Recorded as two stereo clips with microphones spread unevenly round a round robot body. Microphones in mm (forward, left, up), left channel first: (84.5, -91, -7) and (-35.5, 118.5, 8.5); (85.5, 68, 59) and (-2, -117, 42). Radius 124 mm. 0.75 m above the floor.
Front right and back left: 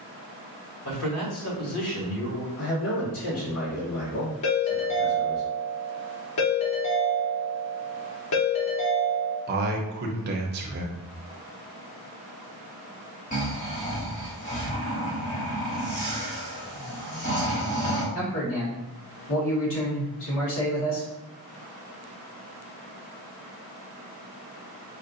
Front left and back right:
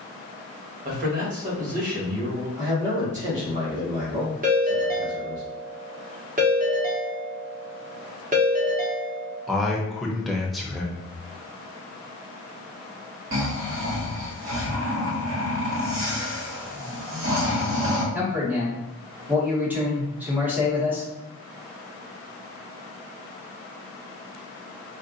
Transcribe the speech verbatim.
For that supposition, you're... I have no intention, my dear Michael, said Professor Lewis. I couldn't answer him. Come, Ferdinand. Won't you return to Marseille with us?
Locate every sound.
0.8 s a man speaking: 75° right, 1.9 m
2.6 s a man speaking: 70° right, 1.9 m
4.4 s a ringtone: 70° right, 1.5 m
9.5 s a man speaking: 160° left, 0.7 m
13.3 s snoring: 120° right, 1.2 m
18.1 s a man speaking: 35° right, 1.8 m